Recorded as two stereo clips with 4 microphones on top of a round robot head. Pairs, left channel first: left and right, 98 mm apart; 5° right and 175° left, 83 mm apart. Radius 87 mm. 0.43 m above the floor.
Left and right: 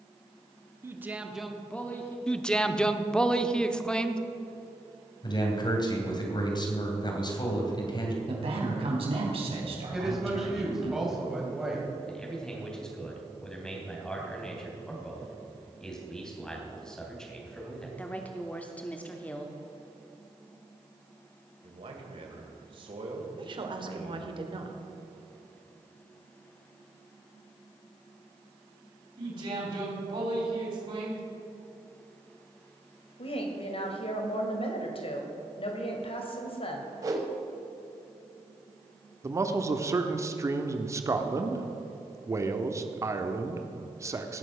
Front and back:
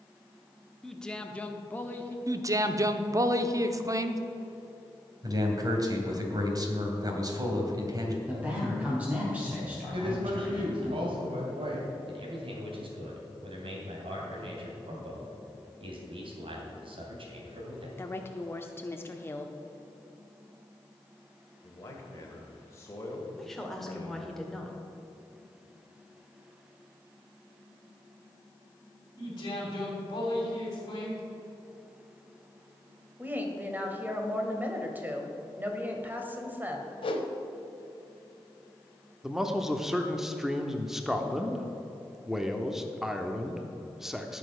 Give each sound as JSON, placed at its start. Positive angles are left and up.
{"t": 0.8, "sound": "a man speaking", "azimuth_deg": -85, "distance_m": 1.1}
{"t": 2.3, "sound": "a man speaking", "azimuth_deg": 170, "distance_m": 0.9}
{"t": 5.2, "sound": "a man speaking", "azimuth_deg": 130, "distance_m": 2.5}
{"t": 8.3, "sound": "a man speaking", "azimuth_deg": -110, "distance_m": 3.5}
{"t": 9.9, "sound": "a woman speaking", "azimuth_deg": -175, "distance_m": 2.0}
{"t": 12.1, "sound": "a man speaking", "azimuth_deg": 175, "distance_m": 3.0}
{"t": 18.0, "sound": "a woman speaking", "azimuth_deg": 25, "distance_m": 0.9}
{"t": 21.6, "sound": "a man speaking", "azimuth_deg": -65, "distance_m": 2.0}
{"t": 23.4, "sound": "a woman speaking", "azimuth_deg": -95, "distance_m": 1.6}
{"t": 29.2, "sound": "a man speaking", "azimuth_deg": -55, "distance_m": 3.0}
{"t": 33.2, "sound": "a woman speaking", "azimuth_deg": 105, "distance_m": 2.0}
{"t": 37.0, "sound": "a whoosh", "azimuth_deg": -30, "distance_m": 1.1}
{"t": 39.2, "sound": "a man speaking", "azimuth_deg": -105, "distance_m": 1.0}